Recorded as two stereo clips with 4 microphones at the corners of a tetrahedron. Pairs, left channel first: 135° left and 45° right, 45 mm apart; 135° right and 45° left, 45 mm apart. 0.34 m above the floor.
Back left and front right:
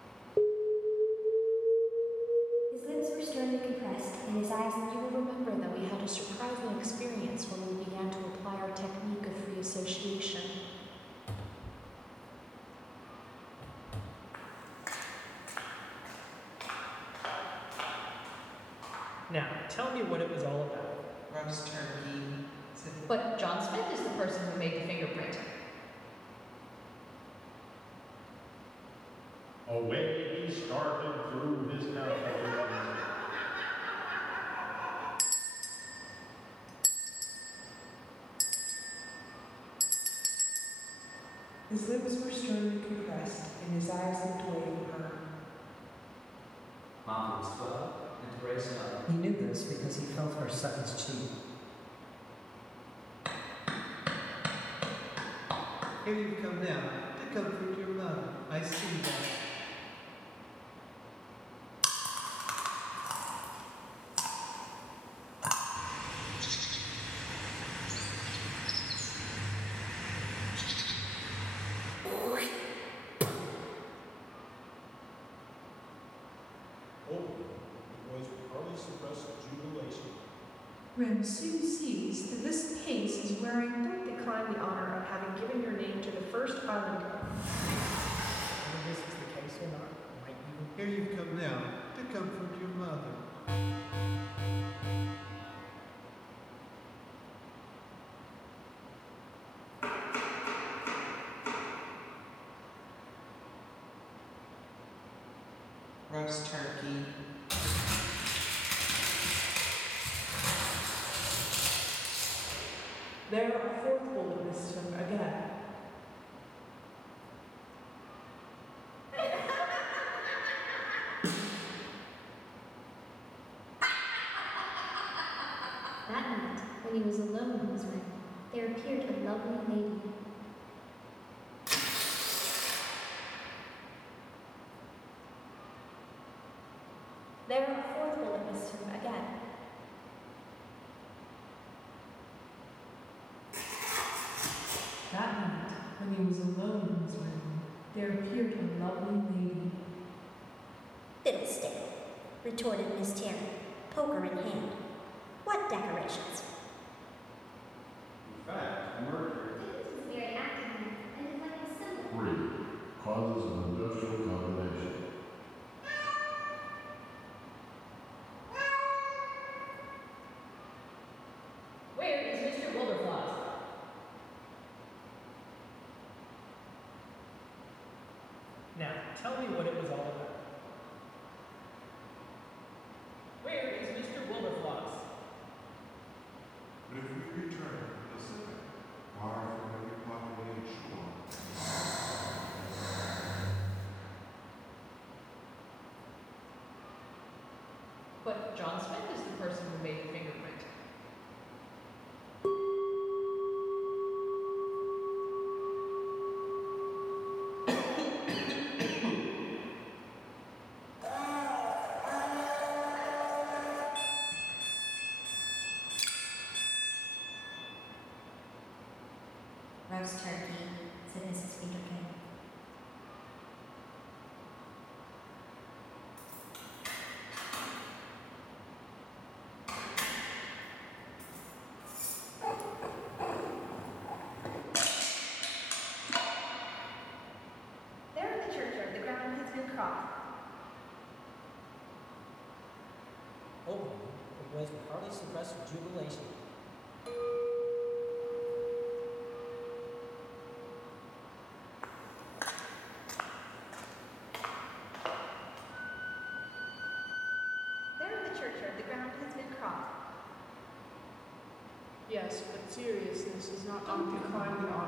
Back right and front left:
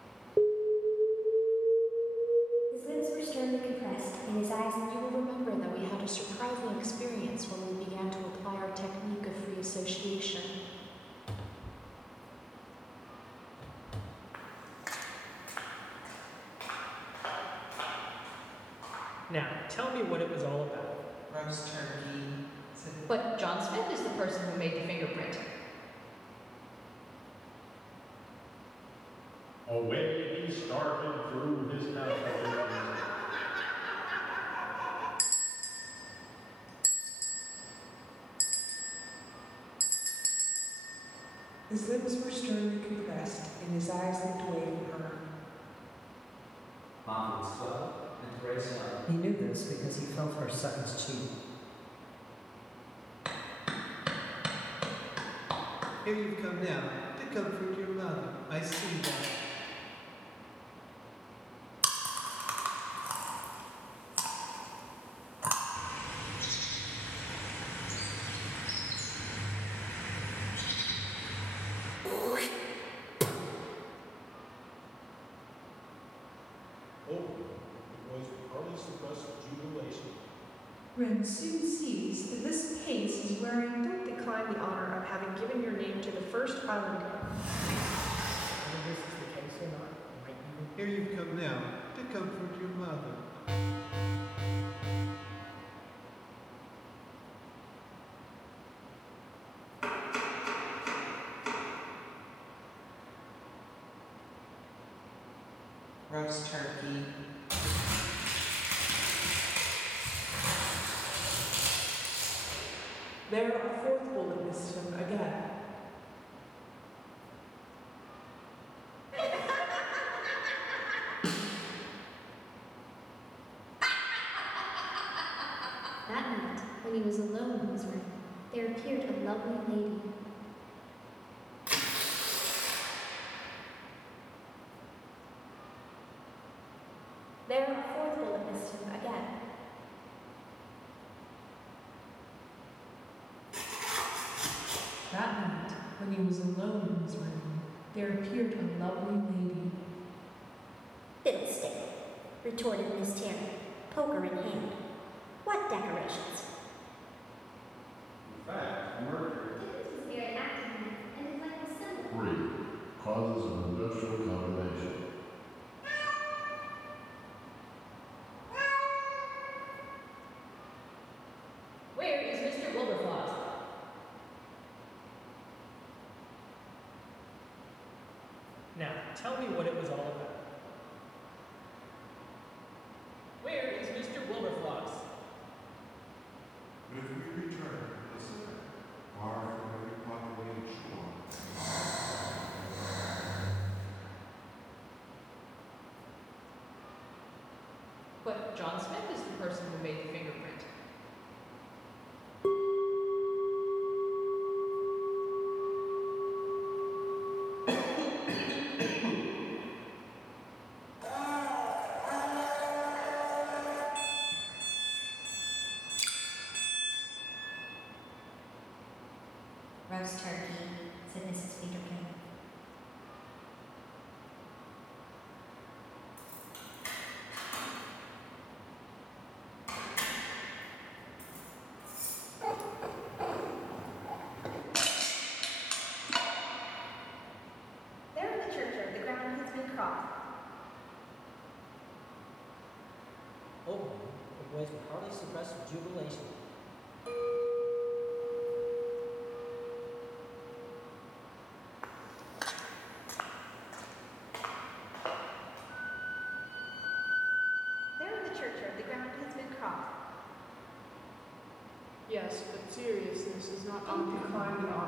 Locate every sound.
0.4 s an alarm: 35° left, 0.7 m
2.7 s a woman speaking: 95° right, 1.9 m
4.9 s a woman speaking: 90° right, 1.0 m
11.3 s a cupboard door: 160° left, 0.5 m
14.3 s footsteps: 100° left, 1.5 m; by 19.0 s 135° right, 5.5 m
19.3 s a woman speaking: 90° right, 0.8 m
21.3 s a woman speaking: 20° left, 2 m
23.1 s a woman speaking: 95° left, 0.9 m
29.7 s a man speaking: 95° right, 2 m
32.0 s laughter: 50° right, 1.3 m
35.2 s a bell: 130° right, 1.2 m
41.7 s a woman speaking: 110° left, 1.7 m
47.1 s a man speaking: 145° right, 2 m
49.1 s a man speaking: 105° right, 1.3 m
53.2 s a clap: 15° right, 1.2 m
56.0 s a man speaking: 50° right, 1.2 m
58.7 s a camera shutter: 40° right, 2.5 m
61.8 s chewing: 20° left, 1.0 m
65.8 s a bird: 145° right, 1.0 m
72.0 s throat clearing: 50° right, 0.6 m
77.1 s a man speaking: 70° left, 1.4 m
81.0 s a woman speaking: 145° right, 2.0 m
83.8 s a woman speaking: 20° right, 1.1 m
87.2 s a sliding door: 10° right, 3 m
88.6 s a man speaking: 65° left, 1.2 m
90.8 s a man speaking: 160° right, 0.9 m
93.5 s an alarm: 105° left, 1.2 m
99.8 s chopping: 120° left, 3 m
106.1 s a woman speaking: 150° right, 1.9 m
107.5 s a crack: 50° left, 2.5 m
113.3 s a woman speaking: 50° right, 1.0 m
119.1 s laughter: 115° left, 1.2 m
121.2 s a snare drum: 60° right, 1.0 m
123.8 s laughter: 30° right, 3 m
126.1 s a woman speaking: 25° right, 1.2 m
131.7 s tearing paper: 35° left, 1.4 m
137.5 s a woman speaking: 80° left, 1.2 m
143.5 s tearing paper: 30° right, 1.4 m
145.1 s a woman speaking: 130° left, 1.8 m
151.2 s a woman speaking: 60° left, 1.0 m
158.2 s a man speaking: 35° left, 2.5 m
159.6 s a woman speaking: 90° right, 2.0 m
162.1 s a man speaking: 25° right, 1.4 m
165.8 s a cat meowing: 105° right, 3 m
172.0 s a woman speaking: 145° left, 1.3 m
178.8 s a woman speaking: 125° left, 1.3 m
183.4 s a woman speaking: 120° left, 1.4 m
186.9 s a man speaking: 165° right, 2.5 m
191.3 s breathing: 45° left, 2.0 m
198.2 s a woman speaking: 125° left, 0.9 m
202.4 s a bell: 155° right, 0.6 m
207.7 s a cough: 125° right, 2 m
211.0 s a blender: 85° right, 1.3 m
213.9 s an alarm clock: 85° left, 2 m
216.0 s dripping: 165° right, 0.8 m
219.9 s a woman speaking: 175° left, 2 m
226.2 s keys jangling: 150° right, 2.5 m
232.4 s a cat meowing: 105° left, 0.7 m
234.7 s crushing: 155° left, 1.5 m
238.2 s a woman speaking: 90° right, 1.6 m
243.7 s a man speaking: 140° right, 0.9 m
247.1 s a clink: 45° left, 1.2 m
251.8 s footsteps: 105° left, 0.7 m; by 255.6 s 125° right, 2 m
255.7 s a flute: 160° right, 1.0 m
258.0 s a woman speaking: 175° right, 0.9 m
262.1 s a woman speaking: 15° left, 0.9 m
263.9 s a woman speaking: 30° left, 2 m